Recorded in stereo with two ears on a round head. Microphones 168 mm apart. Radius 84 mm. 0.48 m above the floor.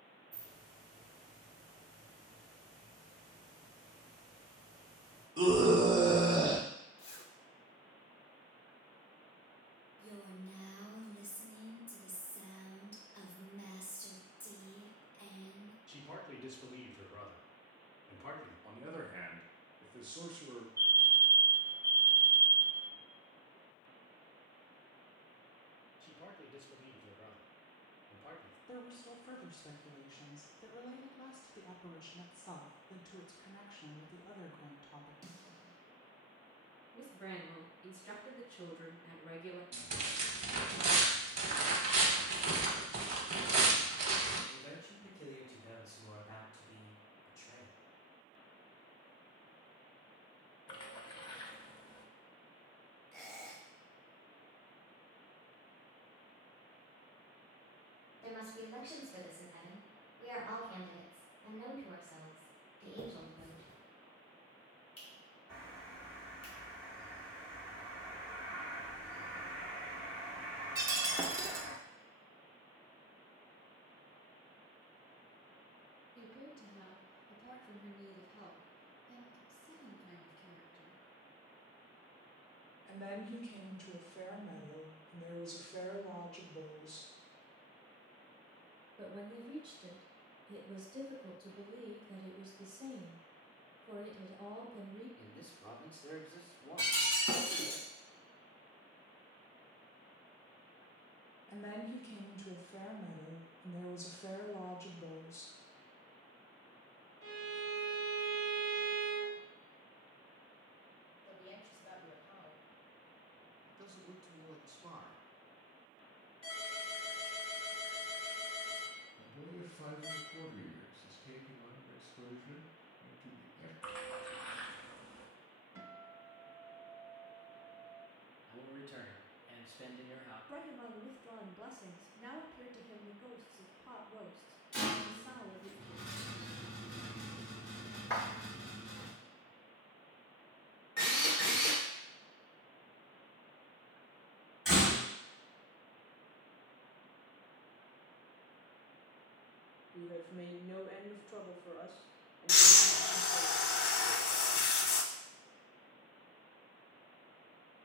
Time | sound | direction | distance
0.3 | a hiss | 35° right (ahead or behind) | 1.6 m
5.4 | a scream | 25° right (ahead or behind) | 1.1 m
7.0 | a zipper | 35° left (ahead or behind) | 0.8 m
10.0 | a woman speaking | 10° left (ahead or behind) | 1.0 m
15.9 | a man speaking | 5° right (ahead or behind) | 1.4 m
18.6 | a man speaking | 25° right (ahead or behind) | 0.7 m
20.8 | a fire alarm | 20° right (ahead or behind) | 1.7 m
26.0 | a man speaking | 5° right (ahead or behind) | 1.0 m
28.7 | a woman speaking | 25° left (ahead or behind) | 0.7 m
35.2 | a snare drum | 20° right (ahead or behind) | 0.9 m
36.9 | a woman speaking | 10° left (ahead or behind) | 2.0 m
39.7 | tearing paper | 40° right (ahead or behind) | 0.9 m
44.5 | a man speaking | 20° left (ahead or behind) | 1.1 m
50.7 | a splash | 25° left (ahead or behind) | 0.5 m
53.1 | a squeak | centre (ahead or behind) | 1.1 m
58.2 | a woman speaking | 10° right (ahead or behind) | 1.8 m
63.0 | a finger snap | 30° left (ahead or behind) | 1.8 m
65.5 | a bird | 5° left (ahead or behind) | 1.0 m
70.8 | breaking glass | 20° right (ahead or behind) | 0.5 m
76.2 | a woman speaking | 30° left (ahead or behind) | 1.8 m
82.8 | a woman speaking | 5° left (ahead or behind) | 1.6 m
89.0 | a woman speaking | 30° right (ahead or behind) | 1.1 m
95.2 | a man speaking | 10° left (ahead or behind) | 0.9 m
96.8 | breaking glass | 15° right (ahead or behind) | 1.9 m
101.5 | a woman speaking | 15° left (ahead or behind) | 0.7 m
107.2 | a violin | 15° left (ahead or behind) | 1.5 m
111.2 | a woman speaking | 20° left (ahead or behind) | 1.6 m
113.7 | a man speaking | 20° right (ahead or behind) | 0.7 m
116.4 | a ringtone | 5° left (ahead or behind) | 1.9 m
119.2 | a man speaking | 35° left (ahead or behind) | 1.5 m
123.8 | a splash | centre (ahead or behind) | 0.7 m
125.8 | a guitar | 15° right (ahead or behind) | 0.9 m
128.5 | a man speaking | 15° left (ahead or behind) | 1.8 m
130.5 | a woman speaking | 5° right (ahead or behind) | 0.7 m
134.7 | a rattle | 5° left (ahead or behind) | 1.4 m
138.1 | a clap | 15° left (ahead or behind) | 1.2 m
141.0 | a drill | 30° left (ahead or behind) | 1.7 m
144.7 | a door slam | centre (ahead or behind) | 2 m
149.9 | a woman speaking | 5° left (ahead or behind) | 0.9 m
152.5 | breathing | 60° left (ahead or behind) | 0.5 m